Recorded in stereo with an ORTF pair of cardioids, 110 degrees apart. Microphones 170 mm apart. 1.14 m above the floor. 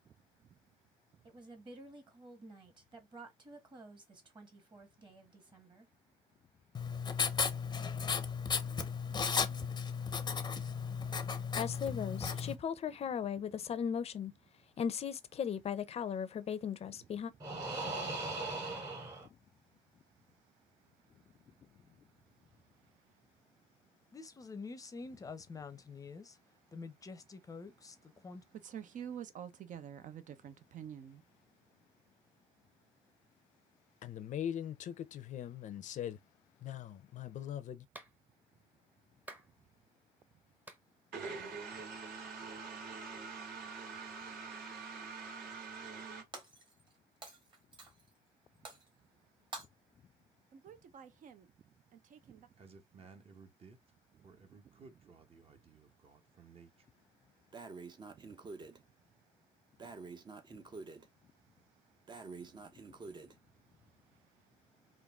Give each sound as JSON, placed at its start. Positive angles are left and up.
{"t": 1.2, "sound": "a woman speaking", "azimuth_deg": -30, "distance_m": 1.5}
{"t": 6.8, "sound": "writing", "azimuth_deg": 25, "distance_m": 0.7}
{"t": 11.6, "sound": "a woman speaking", "azimuth_deg": 40, "distance_m": 0.6}
{"t": 17.4, "sound": "breathing", "azimuth_deg": -25, "distance_m": 1.7}
{"t": 24.1, "sound": "a woman speaking", "azimuth_deg": 20, "distance_m": 0.7}
{"t": 28.5, "sound": "a woman speaking", "azimuth_deg": -55, "distance_m": 0.7}
{"t": 34.0, "sound": "a man speaking", "azimuth_deg": 50, "distance_m": 0.6}
{"t": 38.0, "sound": "a clap", "azimuth_deg": -10, "distance_m": 0.9}
{"t": 41.1, "sound": "a blender", "azimuth_deg": -65, "distance_m": 2.0}
{"t": 46.3, "sound": "breaking glass", "azimuth_deg": -30, "distance_m": 1.6}
{"t": 50.5, "sound": "a woman speaking", "azimuth_deg": -55, "distance_m": 0.8}
{"t": 52.6, "sound": "a man speaking", "azimuth_deg": -40, "distance_m": 1.0}
{"t": 57.5, "sound": "breathing", "azimuth_deg": -30, "distance_m": 0.7}